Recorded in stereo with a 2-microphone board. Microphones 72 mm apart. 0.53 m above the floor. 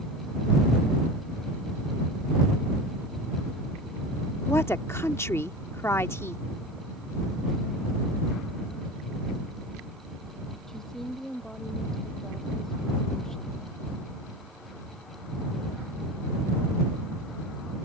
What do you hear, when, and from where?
4.5 s a woman speaking: 40° left (ahead or behind)
10.7 s a woman speaking: 5° left (ahead or behind)